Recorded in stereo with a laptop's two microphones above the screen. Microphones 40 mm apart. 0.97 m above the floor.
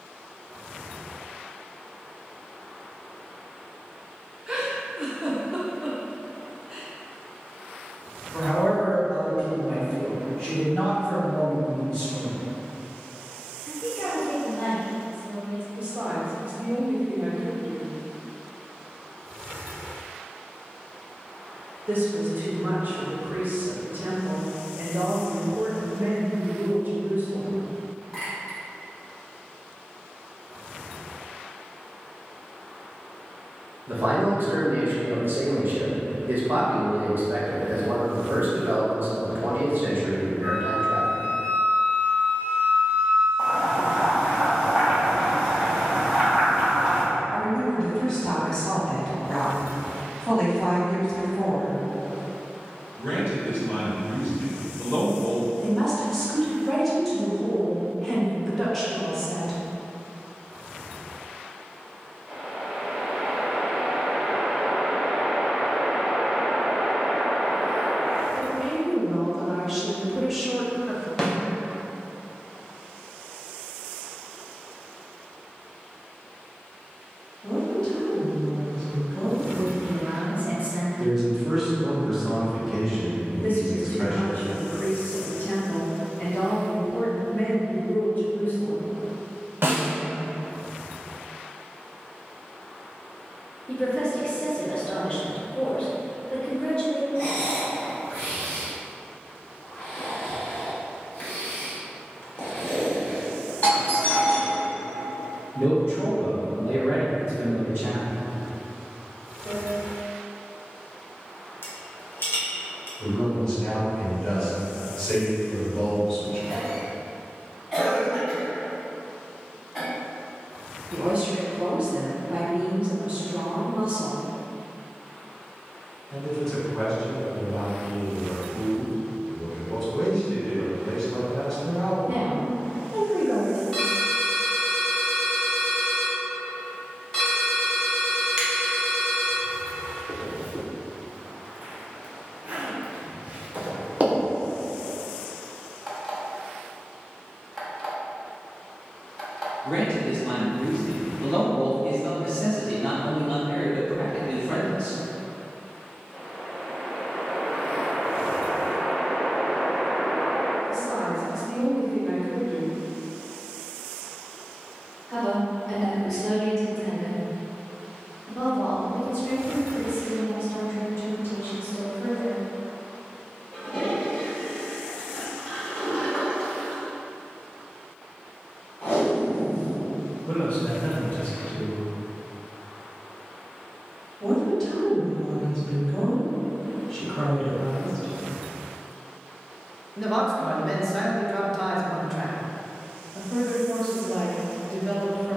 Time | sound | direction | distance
4.5 | a giggle | 20° right (ahead or behind) | 0.5 m
8.3 | a man speaking | 25° left (ahead or behind) | 1.0 m
13.7 | a woman speaking | 55° left (ahead or behind) | 1.2 m
15.7 | a woman speaking | 30° right (ahead or behind) | 0.9 m
21.9 | a woman speaking | 50° right (ahead or behind) | 0.7 m
28.1 | a clink | 10° left (ahead or behind) | 1.4 m
33.9 | a man speaking | 55° right (ahead or behind) | 0.6 m
40.4 | a flute | 45° right (ahead or behind) | 1.1 m
43.4 | boiling | 10° right (ahead or behind) | 0.6 m
47.3 | a woman speaking | 20° left (ahead or behind) | 1.7 m
53.0 | a man speaking | 70° left (ahead or behind) | 1.3 m
55.6 | a woman speaking | 5° left (ahead or behind) | 0.8 m
62.3 | a whoosh | 25° right (ahead or behind) | 1.2 m
68.3 | a woman speaking | 5° right (ahead or behind) | 0.6 m
71.2 | a snare drum | 10° left (ahead or behind) | 0.6 m
77.4 | a woman speaking | 15° left (ahead or behind) | 1.6 m
79.5 | a woman speaking | 40° right (ahead or behind) | 0.7 m
81.0 | a man speaking | 5° right (ahead or behind) | 1.0 m
83.4 | a woman speaking | 45° left (ahead or behind) | 0.7 m
89.6 | a snare drum | 55° right (ahead or behind) | 0.5 m
93.7 | a woman speaking | 25° left (ahead or behind) | 0.6 m
97.1 | breathing | 60° left (ahead or behind) | 1.1 m
103.6 | a doorbell | 40° left (ahead or behind) | 1.6 m
105.5 | a man speaking | 50° left (ahead or behind) | 0.8 m
109.5 | a piano | 60° left (ahead or behind) | 1.6 m
111.6 | a rattle | 65° left (ahead or behind) | 0.6 m
113.0 | a man speaking | 15° left (ahead or behind) | 1.5 m
116.5 | a cough | 5° left (ahead or behind) | 1.5 m
120.9 | a woman speaking | 35° right (ahead or behind) | 0.7 m
126.1 | a man speaking | 15° left (ahead or behind) | 1.5 m
132.1 | a woman speaking | 45° right (ahead or behind) | 0.8 m
133.7 | a ringtone | 15° left (ahead or behind) | 1.4 m
138.4 | a finger snap | 15° right (ahead or behind) | 0.6 m
140.1 | a zipper | 35° right (ahead or behind) | 0.5 m
145.9 | an alarm clock | 5° left (ahead or behind) | 0.9 m
149.6 | a man speaking | 25° left (ahead or behind) | 1.0 m
156.1 | a whoosh | 15° left (ahead or behind) | 0.9 m
160.7 | a woman speaking | centre (ahead or behind) | 0.8 m
165.1 | a woman speaking | 5° left (ahead or behind) | 0.9 m
168.3 | a woman speaking | 70° left (ahead or behind) | 1.1 m
173.5 | a toilet flushing | 20° left (ahead or behind) | 1.2 m
178.8 | tape being pulled | 55° left (ahead or behind) | 0.8 m
180.3 | a man speaking | 40° left (ahead or behind) | 1.1 m
184.2 | a woman speaking | 5° left (ahead or behind) | 1.4 m
190.0 | a man speaking | 5° left (ahead or behind) | 0.6 m
193.2 | a woman speaking | 15° left (ahead or behind) | 0.7 m